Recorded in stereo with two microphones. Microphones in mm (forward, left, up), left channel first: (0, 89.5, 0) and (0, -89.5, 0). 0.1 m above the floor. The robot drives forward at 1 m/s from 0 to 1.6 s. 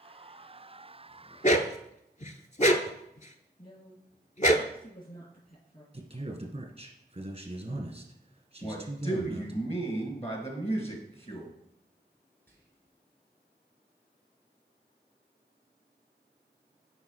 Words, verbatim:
No, he was not the pet for... Take care of the birch, for though she is honest, she's what too do you to... mean by the music cure?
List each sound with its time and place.
1.4 s a dog barking: 45° left (ahead or behind), 0.5 m
3.6 s a woman speaking: 50° left (ahead or behind), 2.5 m
5.9 s a man speaking: 35° right (ahead or behind), 1.4 m
8.6 s a man speaking: 35° left (ahead or behind), 1.7 m
12.5 s whispering: 15° left (ahead or behind), 1.4 m